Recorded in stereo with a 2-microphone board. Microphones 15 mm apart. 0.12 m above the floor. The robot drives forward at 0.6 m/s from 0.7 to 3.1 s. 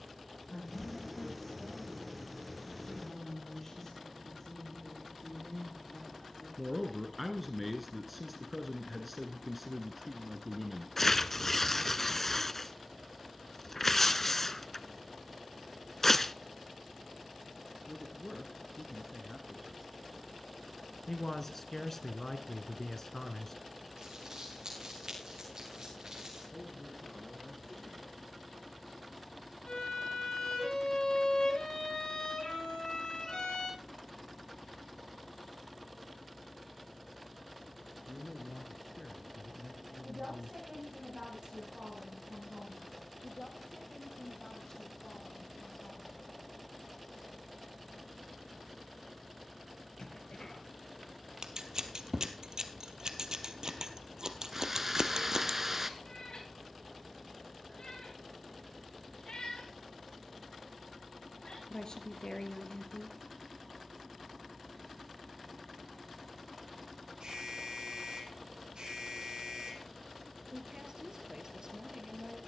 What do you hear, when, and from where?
0.5 s a woman speaking: 15° left (ahead or behind), 8.5 m; by 6.5 s 20° left (ahead or behind), 7 m
6.6 s a man speaking: 5° right (ahead or behind), 1.2 m
11.0 s tearing paper: 20° left (ahead or behind), 0.5 m
17.9 s a man speaking: 10° right (ahead or behind), 1.4 m
21.1 s a man speaking: 20° left (ahead or behind), 1.2 m
24.0 s crumpling: 70° right (ahead or behind), 4.5 m
26.5 s a man speaking: 25° left (ahead or behind), 3.5 m
29.7 s a violin: 75° left (ahead or behind), 7.5 m
38.1 s a man speaking: 5° left (ahead or behind), 1.6 m
40.0 s a woman speaking: 60° right (ahead or behind), 6 m
43.2 s a woman speaking: 35° left (ahead or behind), 4.5 m
50.0 s a cough: 55° left (ahead or behind), 3 m
51.4 s scissors: 50° right (ahead or behind), 1.3 m
54.5 s sawing: 25° right (ahead or behind), 1.1 m
56.0 s a cat meowing: 80° left, 9.5 m
61.7 s a woman speaking: 50° left (ahead or behind), 2 m
67.2 s an alarm: 75° right (ahead or behind), 8 m
70.5 s a woman speaking: 60° right (ahead or behind), 2 m